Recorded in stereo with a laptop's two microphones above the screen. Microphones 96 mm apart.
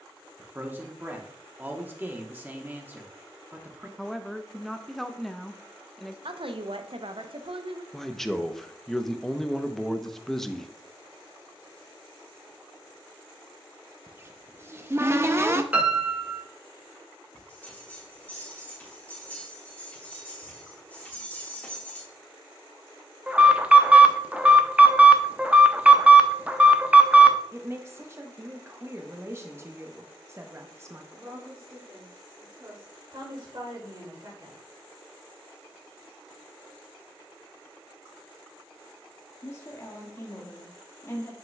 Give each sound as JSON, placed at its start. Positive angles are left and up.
{"t": 0.4, "sound": "a man speaking", "side_deg": -20, "distance_m": 0.8}
{"t": 4.0, "sound": "a woman speaking", "side_deg": 0, "distance_m": 0.7}
{"t": 6.2, "sound": "a woman speaking", "side_deg": -65, "distance_m": 0.6}
{"t": 7.9, "sound": "a man speaking", "side_deg": 5, "distance_m": 0.7}
{"t": 14.1, "sound": "a cupboard door", "side_deg": -25, "distance_m": 0.6}
{"t": 15.7, "sound": "a piano", "side_deg": -15, "distance_m": 1.7}
{"t": 17.3, "sound": "a bell", "side_deg": 15, "distance_m": 1.4}
{"t": 23.3, "sound": "an alarm", "side_deg": -15, "distance_m": 0.7}
{"t": 27.5, "sound": "a woman speaking", "side_deg": -30, "distance_m": 0.7}
{"t": 31.1, "sound": "a woman speaking", "side_deg": -30, "distance_m": 2.5}
{"t": 33.1, "sound": "a woman speaking", "side_deg": -45, "distance_m": 3.5}
{"t": 39.4, "sound": "a woman speaking", "side_deg": 30, "distance_m": 1.6}